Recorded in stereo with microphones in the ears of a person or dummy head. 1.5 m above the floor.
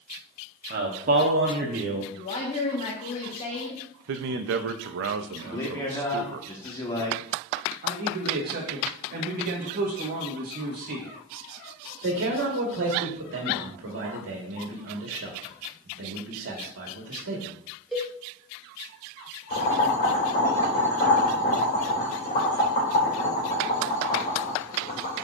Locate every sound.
0.7 s a man speaking: 45° right (ahead or behind), 0.9 m
2.2 s a woman speaking: 35° left (ahead or behind), 1.2 m
4.1 s a man speaking: 60° right (ahead or behind), 0.6 m
5.4 s a man speaking: 20° left (ahead or behind), 1.3 m
7.8 s a man speaking: 50° right (ahead or behind), 1.3 m
12.0 s a man speaking: 75° right (ahead or behind), 1.6 m
17.9 s a cowbell: 5° right (ahead or behind), 2 m
19.5 s boiling: 45° left (ahead or behind), 4 m